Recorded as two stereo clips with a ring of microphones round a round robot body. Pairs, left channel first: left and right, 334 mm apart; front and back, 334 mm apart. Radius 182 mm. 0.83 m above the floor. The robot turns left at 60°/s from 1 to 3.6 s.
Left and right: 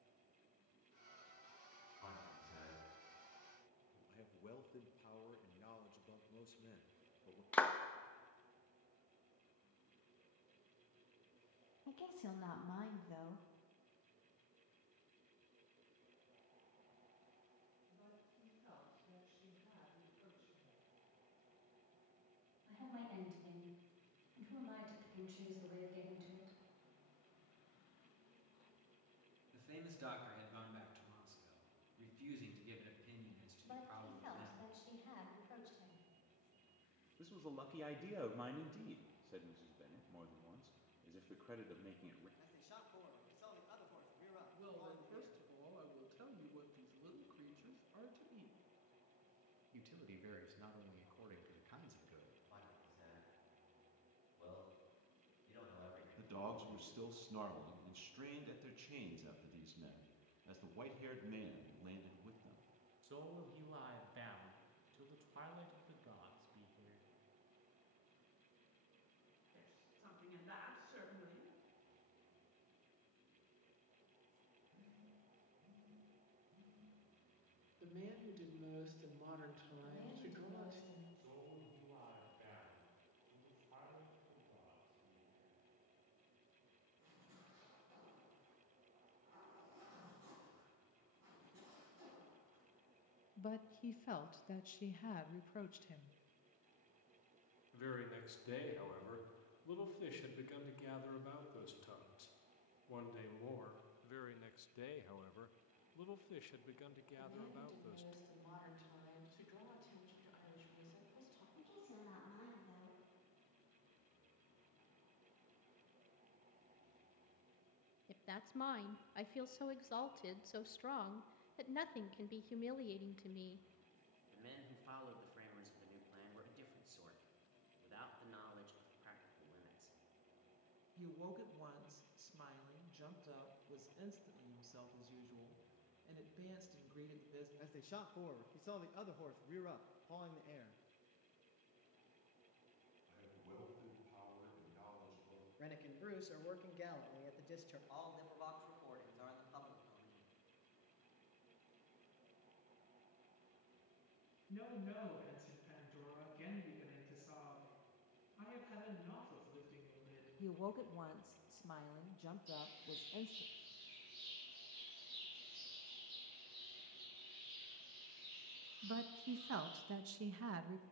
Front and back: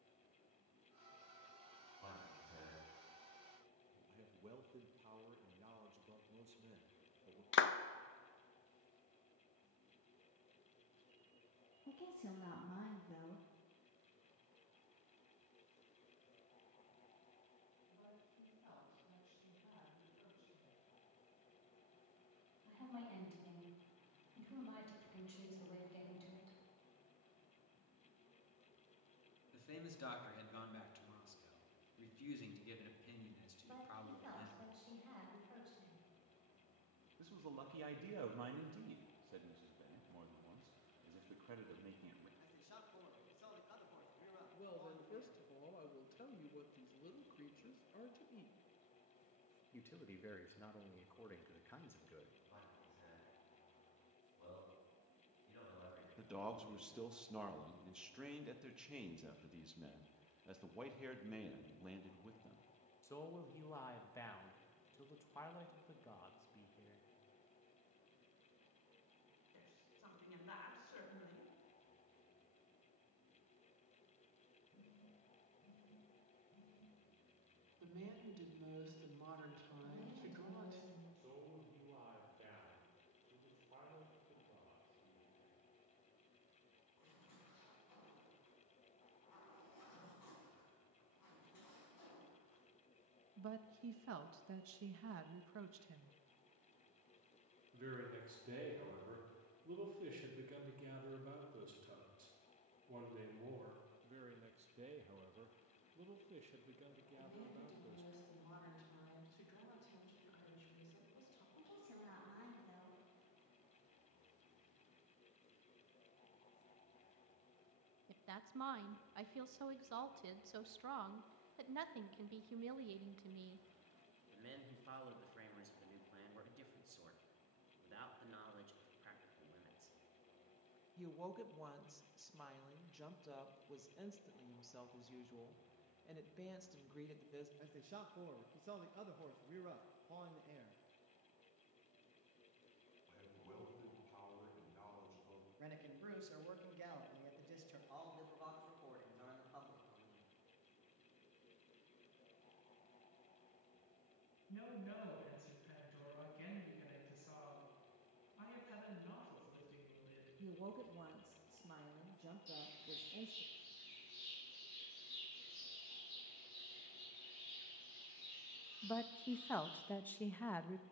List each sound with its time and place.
2.0 s a man speaking: 130° left, 5.5 m; by 4.0 s 30° left, 5.5 m
4.1 s a man speaking: 130° left, 1.0 m
7.5 s a clap: 10° left, 0.5 m
11.9 s a woman speaking: 70° left, 0.8 m
17.9 s a woman speaking: 25° right, 5 m
22.6 s a woman speaking: 75° right, 6 m
29.5 s a man speaking: 40° right, 1.8 m
33.6 s a woman speaking: 90° left, 4 m
37.2 s a man speaking: 170° right, 1.0 m
42.4 s a man speaking: 45° left, 1.5 m
44.5 s a woman speaking: 60° right, 1.2 m
49.7 s a man speaking: 80° right, 0.9 m
52.5 s a man speaking: 55° left, 4 m
56.2 s a man speaking: 95° right, 1.2 m
63.0 s a man speaking: 75° right, 1.1 m
69.5 s a woman speaking: 30° right, 3 m
74.7 s a phone buzzing: 75° right, 4.5 m
77.8 s a woman speaking: 145° right, 2 m
79.8 s a woman speaking: 60° left, 3.5 m
81.2 s a man speaking: 110° right, 2.5 m
87.0 s a zipper: 30° right, 5.5 m
93.4 s a woman speaking: 150° left, 0.5 m
97.7 s a man speaking: 110° left, 1.8 m
104.0 s a man speaking: 110° left, 0.6 m
107.2 s a woman speaking: 55° left, 2.5 m
111.5 s a woman speaking: 15° left, 5.5 m
118.1 s a woman speaking: 150° left, 0.5 m
124.2 s a man speaking: 130° right, 1.5 m
131.0 s a woman speaking: 90° right, 1.0 m
137.6 s a man speaking: 135° left, 0.5 m
143.1 s a man speaking: 80° right, 4.5 m
145.6 s a man speaking: 150° left, 1.4 m
147.9 s a man speaking: 95° left, 2.5 m
154.5 s a woman speaking: 35° left, 6.5 m
160.4 s a woman speaking: 120° left, 0.6 m
162.5 s a bird: 40° right, 7 m
168.8 s a woman speaking: 85° right, 0.6 m